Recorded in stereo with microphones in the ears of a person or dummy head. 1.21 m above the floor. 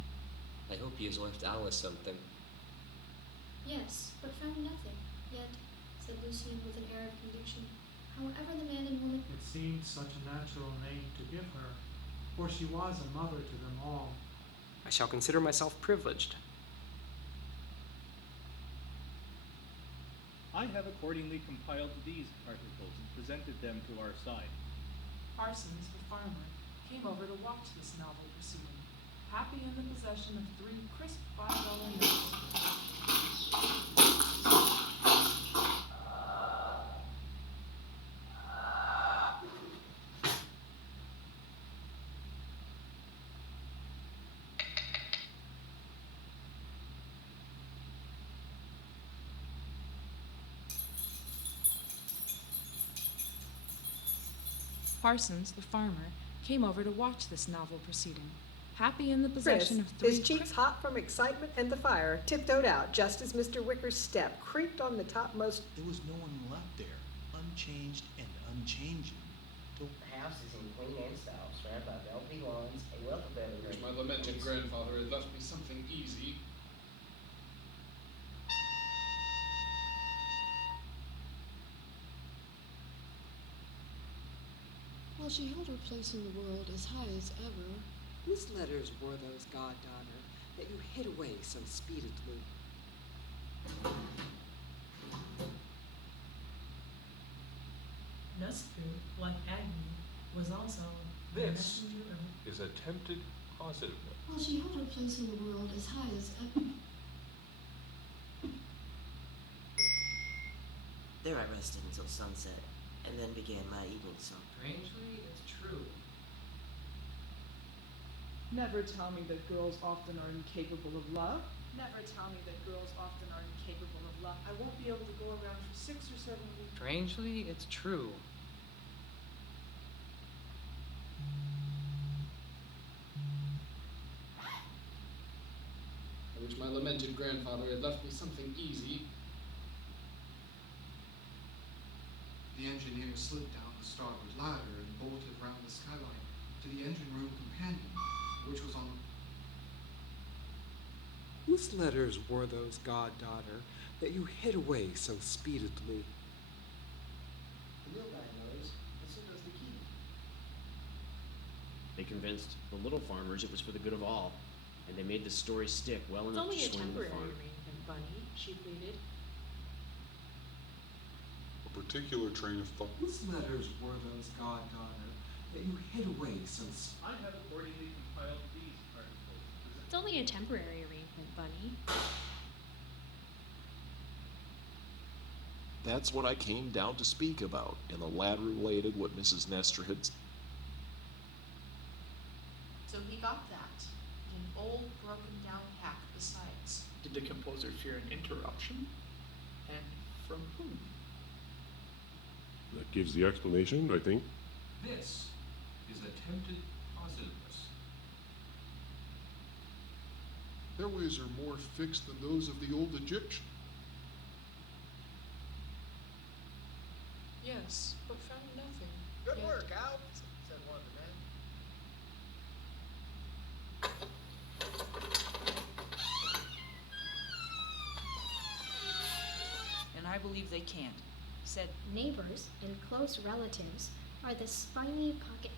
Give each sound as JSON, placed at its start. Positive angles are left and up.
{"t": 0.7, "sound": "a man speaking", "side_deg": -35, "distance_m": 2.0}
{"t": 3.6, "sound": "a woman speaking", "side_deg": -25, "distance_m": 5.0}
{"t": 9.3, "sound": "a man speaking", "side_deg": -20, "distance_m": 3.5}
{"t": 14.8, "sound": "a man speaking", "side_deg": 55, "distance_m": 0.8}
{"t": 20.5, "sound": "a man speaking", "side_deg": 30, "distance_m": 0.8}
{"t": 25.4, "sound": "a woman speaking", "side_deg": -75, "distance_m": 4.0}
{"t": 31.5, "sound": "footsteps", "side_deg": -30, "distance_m": 3.5}
{"t": 35.9, "sound": "breathing", "side_deg": -70, "distance_m": 2.5}
{"t": 39.4, "sound": "a drawer", "side_deg": -80, "distance_m": 7.0}
{"t": 44.6, "sound": "tapping", "side_deg": 10, "distance_m": 1.2}
{"t": 50.7, "sound": "keys jangling", "side_deg": -65, "distance_m": 4.5}
{"t": 55.0, "sound": "a woman speaking", "side_deg": 55, "distance_m": 0.9}
{"t": 59.5, "sound": "a woman speaking", "side_deg": 15, "distance_m": 1.9}
{"t": 65.8, "sound": "a man speaking", "side_deg": -45, "distance_m": 1.4}
{"t": 70.0, "sound": "a man speaking", "side_deg": -40, "distance_m": 5.5}
{"t": 73.6, "sound": "a man speaking", "side_deg": -45, "distance_m": 5.0}
{"t": 78.5, "sound": "a trumpet", "side_deg": 35, "distance_m": 1.6}
{"t": 85.2, "sound": "a woman speaking", "side_deg": -30, "distance_m": 1.1}
{"t": 88.3, "sound": "a woman speaking", "side_deg": 55, "distance_m": 1.7}
{"t": 93.6, "sound": "a drawer", "side_deg": -70, "distance_m": 2.0}
{"t": 98.3, "sound": "a woman speaking", "side_deg": -70, "distance_m": 5.5}
{"t": 101.3, "sound": "a man speaking", "side_deg": -10, "distance_m": 1.5}
{"t": 104.3, "sound": "a woman speaking", "side_deg": -80, "distance_m": 8.0}
{"t": 106.5, "sound": "a whoosh", "side_deg": -35, "distance_m": 2.5}
{"t": 109.8, "sound": "a bell", "side_deg": -40, "distance_m": 1.2}
{"t": 111.2, "sound": "a man speaking", "side_deg": -85, "distance_m": 1.9}
{"t": 114.5, "sound": "a man speaking", "side_deg": -35, "distance_m": 6.0}
{"t": 118.5, "sound": "a woman speaking", "side_deg": -40, "distance_m": 0.9}
{"t": 121.7, "sound": "a woman speaking", "side_deg": -80, "distance_m": 3.0}
{"t": 124.4, "sound": "a woman speaking", "side_deg": -60, "distance_m": 4.0}
{"t": 126.8, "sound": "a man speaking", "side_deg": 0, "distance_m": 1.3}
{"t": 131.0, "sound": "a phone buzzing", "side_deg": -80, "distance_m": 9.5}
{"t": 134.3, "sound": "a zipper", "side_deg": -80, "distance_m": 5.0}
{"t": 136.3, "sound": "a man speaking", "side_deg": -25, "distance_m": 3.0}
{"t": 142.5, "sound": "a man speaking", "side_deg": -65, "distance_m": 6.5}
{"t": 148.0, "sound": "a squeak", "side_deg": -70, "distance_m": 6.0}
{"t": 151.5, "sound": "a woman speaking", "side_deg": 55, "distance_m": 0.9}
{"t": 157.8, "sound": "a man speaking", "side_deg": -70, "distance_m": 6.0}
{"t": 162.0, "sound": "a man speaking", "side_deg": 45, "distance_m": 1.0}
{"t": 166.3, "sound": "a woman speaking", "side_deg": -10, "distance_m": 2.5}
{"t": 171.7, "sound": "a man speaking", "side_deg": 10, "distance_m": 1.9}
{"t": 173.0, "sound": "a woman speaking", "side_deg": -80, "distance_m": 7.0}
{"t": 177.0, "sound": "a man speaking", "side_deg": -65, "distance_m": 2.5}
{"t": 179.9, "sound": "a woman speaking", "side_deg": 55, "distance_m": 1.4}
{"t": 181.9, "sound": "a gunshot", "side_deg": -70, "distance_m": 3.0}
{"t": 185.8, "sound": "a man speaking", "side_deg": -15, "distance_m": 0.5}
{"t": 192.9, "sound": "a woman speaking", "side_deg": -85, "distance_m": 4.0}
{"t": 197.0, "sound": "a man speaking", "side_deg": -30, "distance_m": 2.5}
{"t": 202.7, "sound": "a man speaking", "side_deg": 65, "distance_m": 0.5}
{"t": 204.8, "sound": "a man speaking", "side_deg": -80, "distance_m": 8.0}
{"t": 210.8, "sound": "a man speaking", "side_deg": -10, "distance_m": 1.4}
{"t": 217.4, "sound": "a woman speaking", "side_deg": 60, "distance_m": 1.9}
{"t": 219.2, "sound": "a man speaking", "side_deg": 65, "distance_m": 1.9}
{"t": 223.8, "sound": "a squeak", "side_deg": 0, "distance_m": 1.3}
{"t": 229.9, "sound": "a woman speaking", "side_deg": 65, "distance_m": 1.0}
{"t": 231.8, "sound": "a woman speaking", "side_deg": -70, "distance_m": 1.3}